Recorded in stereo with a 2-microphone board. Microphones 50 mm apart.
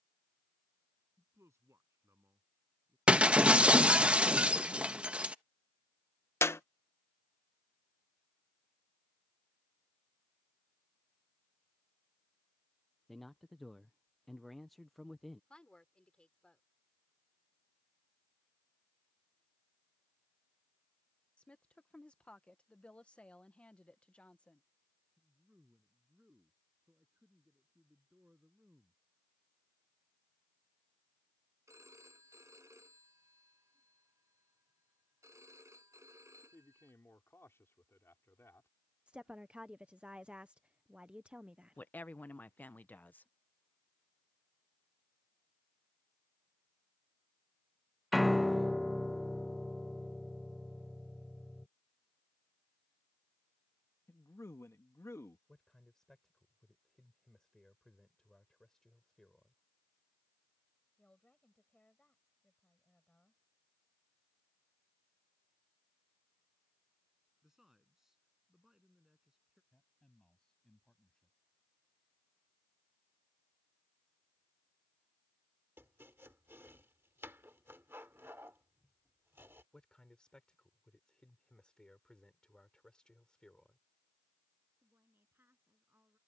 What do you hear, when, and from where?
1.2 s a man speaking: 75° right (ahead or behind)
3.1 s breaking glass: 25° right (ahead or behind)
6.4 s a clap: 60° left (ahead or behind)
13.1 s a man speaking: 5° left (ahead or behind)
15.5 s a woman speaking: 20° left (ahead or behind)
21.4 s a woman speaking: 25° left (ahead or behind)
25.2 s a man speaking: 25° right (ahead or behind)
31.7 s a phone ringing: 80° right
36.5 s a man speaking: 55° left (ahead or behind)
39.1 s a woman speaking: 25° right (ahead or behind)
41.8 s a woman speaking: 40° left (ahead or behind)
48.1 s a piano: centre (ahead or behind)
54.1 s a man speaking: 75° left (ahead or behind)
55.5 s a man speaking: 10° left (ahead or behind)
61.0 s a woman speaking: 25° left (ahead or behind)
67.4 s a man speaking: 5° right (ahead or behind)
69.7 s a man speaking: 15° left (ahead or behind)
75.8 s chopping: 55° right (ahead or behind)
79.7 s a man speaking: 20° left (ahead or behind)
84.8 s a woman speaking: 45° right (ahead or behind)